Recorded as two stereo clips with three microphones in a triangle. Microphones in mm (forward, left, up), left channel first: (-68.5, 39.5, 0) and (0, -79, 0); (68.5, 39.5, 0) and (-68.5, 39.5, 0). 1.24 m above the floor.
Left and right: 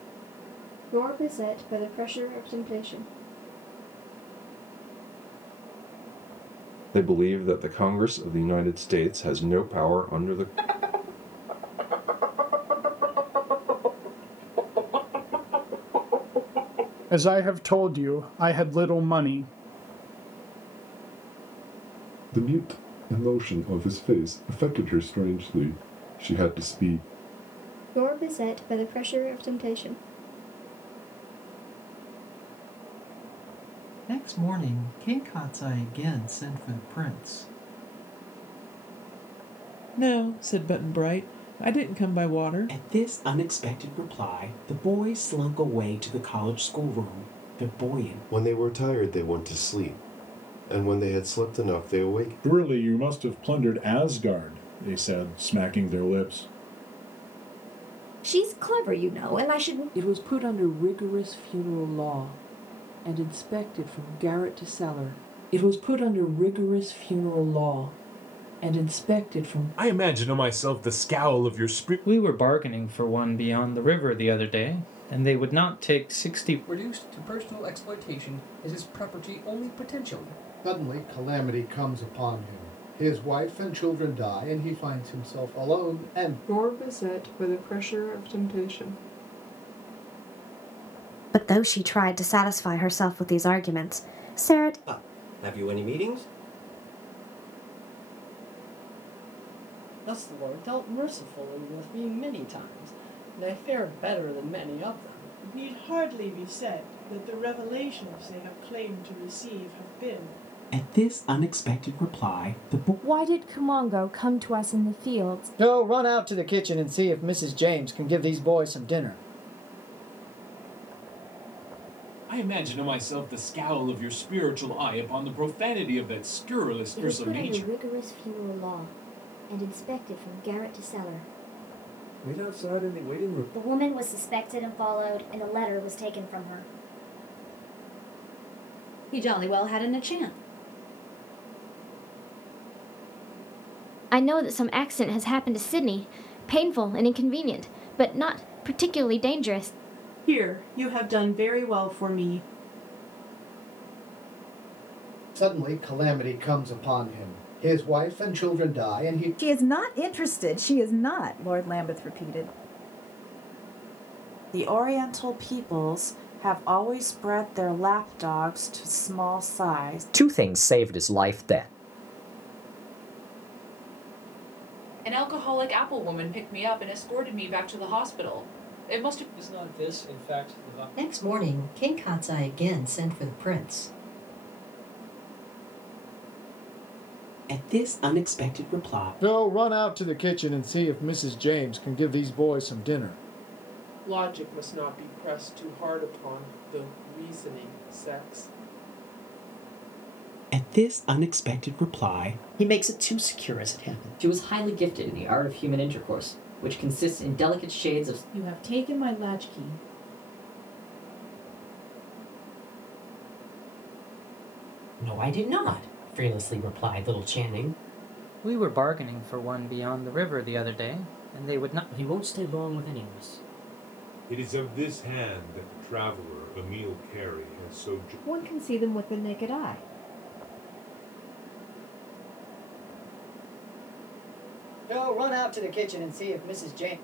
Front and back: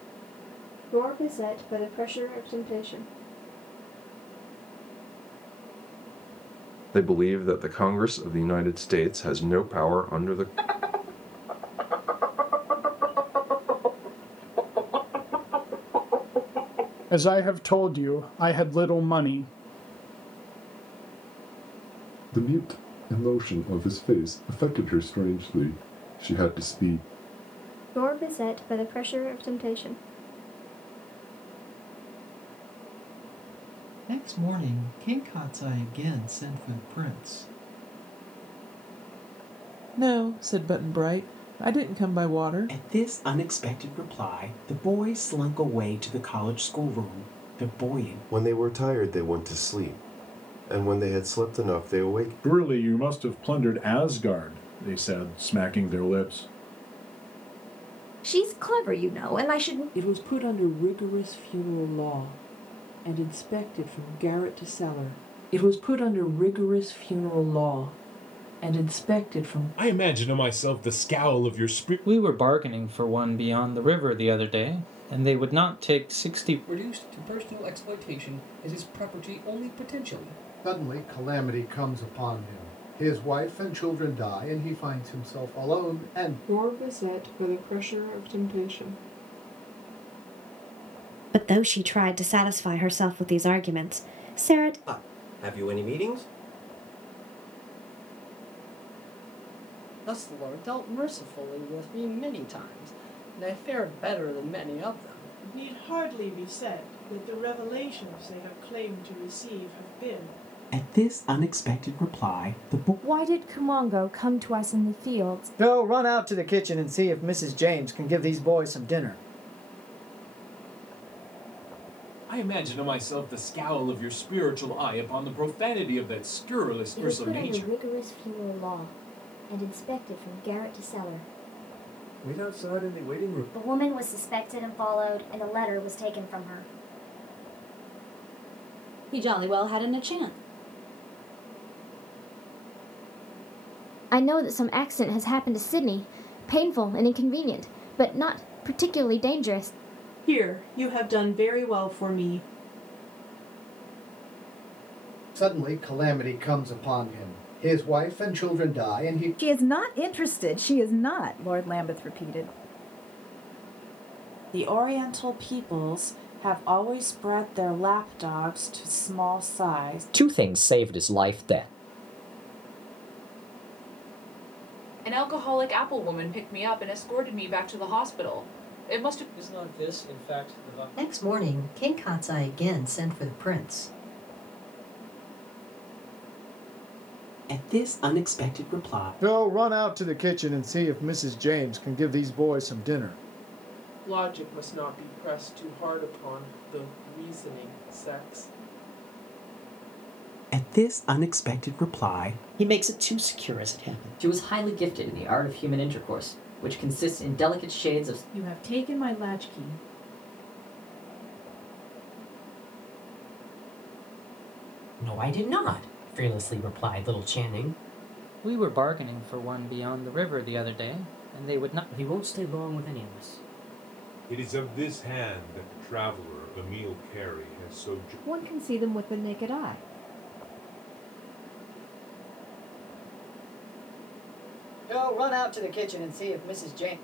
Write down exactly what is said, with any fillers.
more beset by the pressure of temptation. They believe that the Congress of the United States has no power under the As I have told you, I had little money. The mute emotion of his face affected her strangely. She had to speak. More beset by the pressure of temptation. Next morning, King Kotzai again sent for the prince. No, said Button-Bright. I didn't come by water. At this unexpected reply, the boys slunk away to the college schoolroom. They're boying. When they were tired, they went to sleep. And when they had slept enough, they awakened. Surely you must have plundered Asgard, they said, smacking their lips. She's clever, you know, and I shouldn't... It was put under rigorous funeral law and inspected from garret to cellar. It was put under rigorous funeral law and inspected from... I imagine to myself the scowl of your spirit. We were bargaining for one beyond the river the other day, and they would not take sixty... Reduced to personal exploitation is his property only potentially. Suddenly, calamity comes upon him. His wife and children die, and he finds himself alone and... more beset by the pressure of temptation. But though she tried to satisfy herself with these arguments, Sarah... Ah, have you any meetings? Thus the Lord dealt mercifully with me many times, and I fare better than many of them. It need hardly be said that the revelations they have claimed to receive have been... At this unexpected reply, the boy... Why did Kumongo come to us in the fields? Joe, run out to the kitchen and see if Missus James can give these boys some dinner. I imagine to myself the scowl of your spiritual eye upon the profanity of that scurrilous verse of nature. It was put under rigorous funeral law and inspected from garret to cellar. Wait outside in the waiting room. The woman was suspected and followed, and a letter was taken from her. He jolly well hadn't a chance. I know that some accident has happened to Sydney, painful and inconvenient, but not particularly dangerous. Here, you have done very well for me. Suddenly, calamity comes upon him. His wife and children die, and he... She is not interested. She is not, Lord Lambeth repeated. The Oriental peoples have always bred their lapdogs to small size. Two things saved his life then. An alcoholic apple woman picked me up and escorted me back to the hospital. It must have... Is not this, in fact, the... Next morning, King Kotzai again sent for the prince. At this unexpected reply... Go run out to the kitchen and see if Missus James can give these boys some dinner. Logic must not be pressed too hard upon the reasoning sex. At this unexpected reply... He makes it too secure as it happened. She was highly gifted in the art of human intercourse, which consists in delicate shades of... You have taken my latchkey. No, I did not, fearlessly replied little Channing. We were bargaining for one beyond the river the other day, and they would not... He won't stay long with any of us. It is of this hand that the traveler, Emile Carey, has so... One can see them with the naked eye. Go run out to the kitchen and see if Missus James...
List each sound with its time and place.
0.9 s a woman speaking: 45° right, 1.6 m
6.9 s a man speaking: 85° right, 0.8 m
10.6 s laughter: 80° right, 1.9 m
17.1 s a man speaking: 30° right, 0.5 m
22.3 s a man speaking: 55° right, 1.1 m
27.9 s a woman speaking: 75° right, 0.9 m
34.1 s a woman speaking: 165° right, 1.5 m
40.0 s a woman speaking: 120° left, 0.7 m
42.7 s a woman speaking: 85° right, 1.6 m
48.3 s a man speaking: 110° left, 1.2 m
52.4 s a man speaking: 75° right, 1.2 m
58.2 s a woman speaking: 80° right, 1.0 m
60.0 s a woman speaking: 10° right, 0.7 m
65.5 s a woman speaking: 80° right, 1.6 m
69.8 s a man speaking: 10° left, 0.8 m
72.1 s a man speaking: 140° left, 0.9 m
76.7 s a man speaking: 175° left, 1.7 m
80.6 s a man speaking: 65° right, 4 m
86.5 s a woman speaking: 165° right, 1.3 m
91.3 s a woman speaking: 175° right, 0.7 m
94.9 s a man speaking: 90° right, 1.7 m
100.1 s a man speaking: 90° right, 1.9 m
105.4 s a woman speaking: 55° right, 2 m
110.7 s a woman speaking: 80° left, 1.1 m
113.0 s a woman speaking: 120° right, 0.7 m
115.6 s a man speaking: 110° right, 0.9 m
122.3 s a man speaking: 55° right, 2 m
127.0 s a woman speaking: 45° right, 2 m
132.2 s a man speaking: 55° right, 3 m
133.5 s a woman speaking: 70° right, 3.5 m
139.1 s a woman speaking: 130° left, 1.1 m
144.1 s a woman speaking: 35° left, 0.5 m
150.3 s a woman speaking: 40° right, 1.4 m
155.3 s a man speaking: 50° right, 3.5 m
159.4 s a woman speaking: 65° left, 0.6 m
164.5 s a woman speaking: 125° right, 1.1 m
170.1 s a man speaking: 130° right, 0.5 m
175.1 s a woman speaking: 60° right, 4 m
179.3 s a man speaking: 45° right, 2.5 m
181.0 s a woman speaking: 65° right, 3.5 m
187.5 s a woman speaking: 60° right, 2.5 m
189.2 s a man speaking: 130° left, 0.7 m
194.1 s a woman speaking: 45° right, 2 m
200.5 s a woman speaking: 65° right, 0.6 m
202.6 s a man speaking: 140° left, 1.1 m
204.2 s a man speaking: 55° right, 2.5 m
208.3 s a woman speaking: 70° right, 3 m
215.0 s a woman speaking: 70° right, 3 m
218.4 s a man speaking: 125° right, 0.8 m
221.9 s a man speaking: 100° right, 1.6 m
224.3 s a man speaking: 55° right, 3 m
228.3 s a woman speaking: 140° left, 0.7 m
234.9 s a man speaking: 50° right, 3.5 m